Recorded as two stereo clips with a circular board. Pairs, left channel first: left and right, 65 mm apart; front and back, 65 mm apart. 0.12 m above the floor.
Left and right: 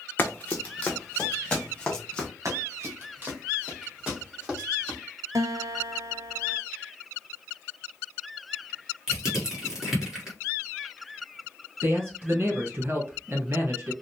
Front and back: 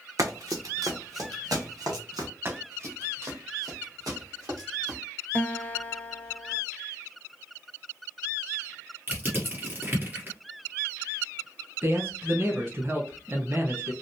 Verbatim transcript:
They asked the neighbors to help and managed it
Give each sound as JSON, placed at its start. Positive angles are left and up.
{"t": 0.2, "sound": "running footsteps", "azimuth_deg": 150, "distance_m": 0.7}
{"t": 2.5, "sound": "running footsteps", "azimuth_deg": -130, "distance_m": 1.2}
{"t": 5.3, "sound": "a guitar", "azimuth_deg": -65, "distance_m": 0.6}
{"t": 9.1, "sound": "crushing", "azimuth_deg": -165, "distance_m": 1.8}
{"t": 11.8, "sound": "a man speaking", "azimuth_deg": -140, "distance_m": 1.9}